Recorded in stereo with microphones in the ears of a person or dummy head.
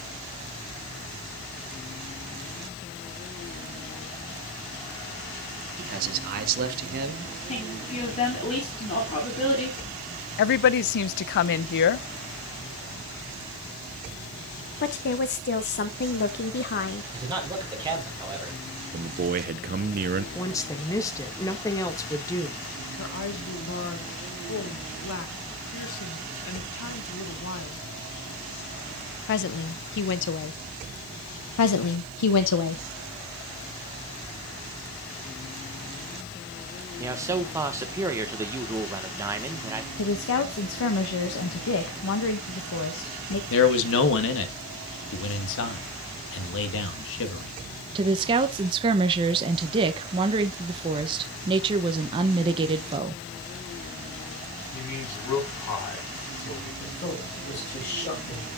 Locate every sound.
5.8 s a man speaking: 50° right (ahead or behind), 2.5 m; by 7.3 s 40° right (ahead or behind), 1.1 m
7.5 s a woman speaking: 30° left (ahead or behind), 9 m
10.4 s a woman speaking: 50° left (ahead or behind), 0.5 m
14.8 s a woman speaking: 45° left (ahead or behind), 0.8 m
17.1 s a man speaking: 20° right (ahead or behind), 4 m
18.9 s a man speaking: 40° right (ahead or behind), 0.8 m
20.4 s a woman speaking: 20° left (ahead or behind), 1.2 m
23.0 s a woman speaking: 70° left (ahead or behind), 1.7 m
29.3 s a woman speaking: 55° left (ahead or behind), 0.5 m
31.6 s a woman speaking: 90° left, 0.7 m
37.0 s a man speaking: 15° right (ahead or behind), 1.4 m
40.0 s a woman speaking: 65° left (ahead or behind), 1.1 m
43.5 s a man speaking: 70° left (ahead or behind), 1.6 m
48.0 s a woman speaking: 25° right (ahead or behind), 0.8 m
54.7 s a man speaking: 50° left (ahead or behind), 7.5 m
56.8 s a man speaking: 45° left (ahead or behind), 6.5 m